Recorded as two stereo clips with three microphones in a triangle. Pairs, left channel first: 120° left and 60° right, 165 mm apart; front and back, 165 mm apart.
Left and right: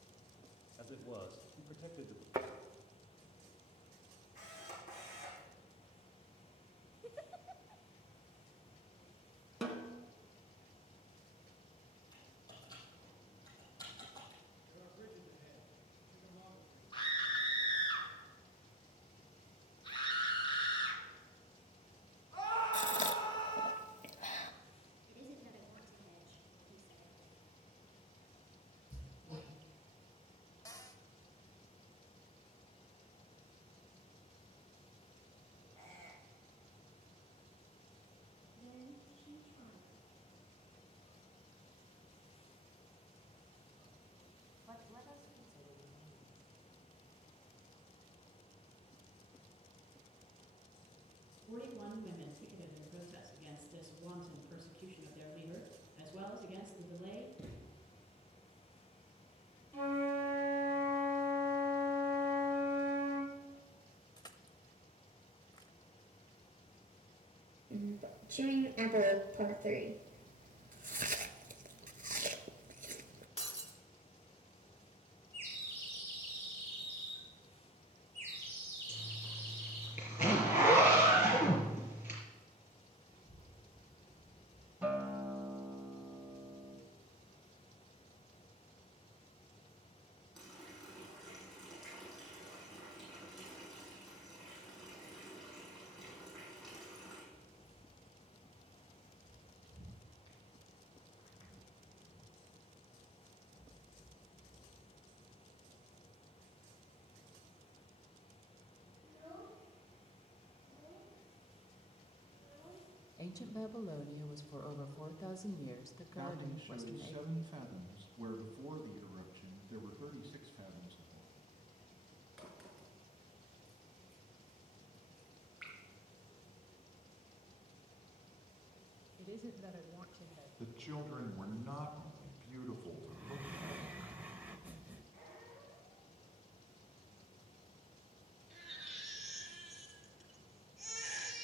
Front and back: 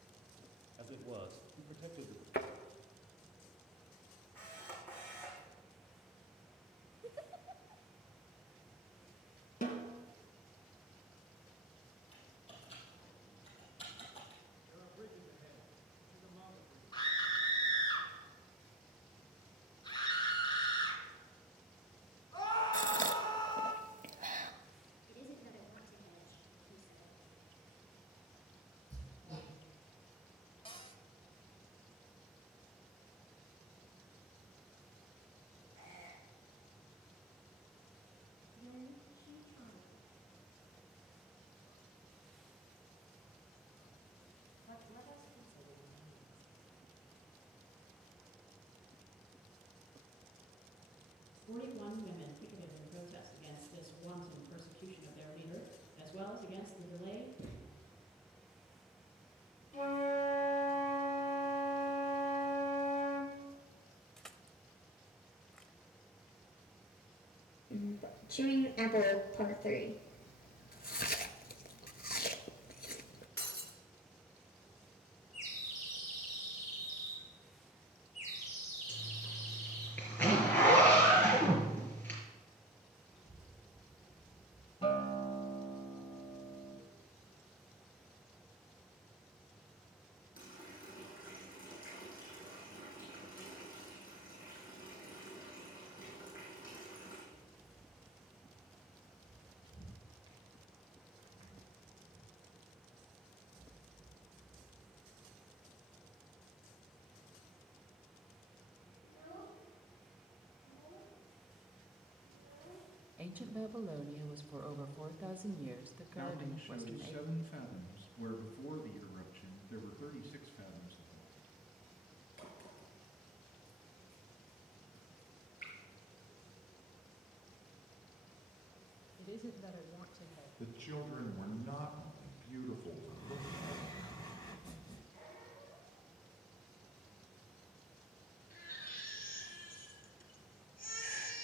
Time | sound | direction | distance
0.8 | a man speaking | 160° left | 1.1 m
2.3 | a thud | 10° left | 1.7 m
4.3 | a camera shutter | 80° left | 6 m
7.0 | a giggle | 155° right | 0.6 m
9.6 | a snare drum | 30° left | 2.5 m
12.1 | typing on a keyboard | 55° left | 4.5 m
14.7 | a man speaking | 95° left | 3.5 m
16.9 | a scream | 60° left | 3.5 m
22.7 | a gasp | 155° left | 0.8 m
25.1 | a woman speaking | 15° right | 3.5 m
28.9 | hammering | 80° left | 8 m
30.6 | a cupboard door | 50° left | 1.1 m
35.7 | a squeak | 50° left | 5 m
38.5 | a woman speaking | 70° left | 3.5 m
44.6 | a woman speaking | 25° left | 2.5 m
51.5 | a woman speaking | 30° left | 6.5 m
57.4 | a thud | 35° left | 5 m
59.7 | a flute | 40° left | 3.5 m
64.2 | crushing | 85° left | 0.8 m
67.7 | chewing | 25° right | 0.7 m
73.4 | breaking glass | 170° left | 1.9 m
75.3 | a bird | 45° left | 6.5 m
78.9 | a zipper | 80° left | 4 m
83.1 | a child speaking | 85° left | 6 m
84.8 | a guitar | 15° left | 1.8 m
90.3 | a running tap | 35° left | 7 m
97.3 | footsteps | 70° left | 1.3 m
103.5 | an explosion | 55° left | 7.5 m
109.0 | a child speaking | 40° left | 7 m
113.2 | a woman speaking | 120° left | 1.0 m
116.2 | a man speaking | straight ahead | 1.7 m
122.4 | a crack | 30° left | 4.5 m
129.2 | a woman speaking | 15° right | 1.0 m
130.6 | a man speaking | 30° left | 3 m
133.1 | breathing | 5° left | 1.1 m
135.1 | a squeak | 80° left | 5 m
138.5 | a baby crying | 30° left | 2.5 m